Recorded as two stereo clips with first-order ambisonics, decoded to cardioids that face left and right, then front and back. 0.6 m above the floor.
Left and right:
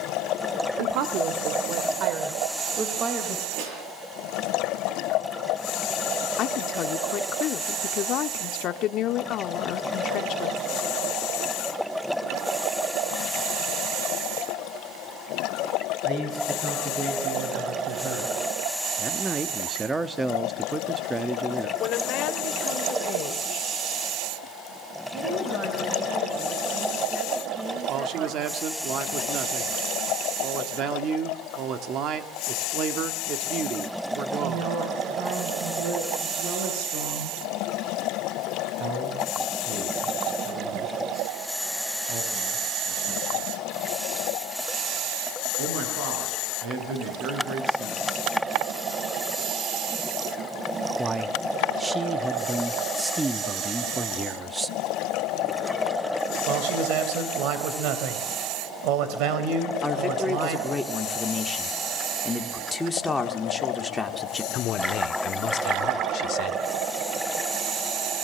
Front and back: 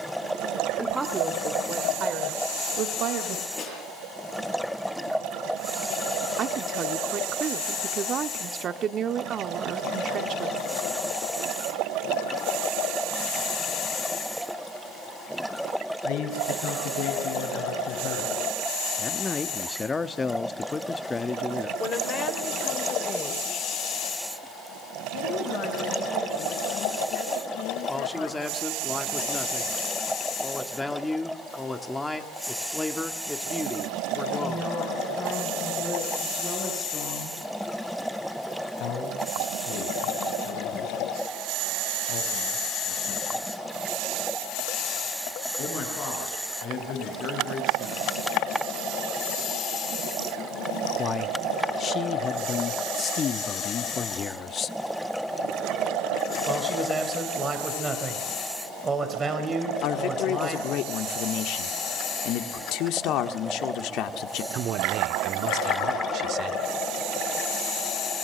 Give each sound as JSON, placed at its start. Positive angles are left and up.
{"t": 0.8, "sound": "a woman speaking", "azimuth_deg": -95, "distance_m": 1.8}
{"t": 3.6, "sound": "a snare drum", "azimuth_deg": -55, "distance_m": 8.0}
{"t": 6.4, "sound": "a woman speaking", "azimuth_deg": 125, "distance_m": 1.0}
{"t": 16.0, "sound": "a man speaking", "azimuth_deg": -30, "distance_m": 8.5}
{"t": 19.0, "sound": "a man speaking", "azimuth_deg": -40, "distance_m": 0.9}
{"t": 21.8, "sound": "a woman speaking", "azimuth_deg": 60, "distance_m": 2.5}
{"t": 25.1, "sound": "a woman speaking", "azimuth_deg": -30, "distance_m": 8.0}
{"t": 27.9, "sound": "a man speaking", "azimuth_deg": -80, "distance_m": 1.6}
{"t": 34.4, "sound": "a woman speaking", "azimuth_deg": -75, "distance_m": 8.5}
{"t": 38.8, "sound": "a man speaking", "azimuth_deg": -35, "distance_m": 4.5}
{"t": 45.6, "sound": "a man speaking", "azimuth_deg": -55, "distance_m": 9.5}
{"t": 51.0, "sound": "a man speaking", "azimuth_deg": -25, "distance_m": 0.6}
{"t": 56.5, "sound": "a man speaking", "azimuth_deg": -105, "distance_m": 3.0}
{"t": 59.8, "sound": "a man speaking", "azimuth_deg": 10, "distance_m": 1.7}
{"t": 64.5, "sound": "a man speaking", "azimuth_deg": 135, "distance_m": 1.2}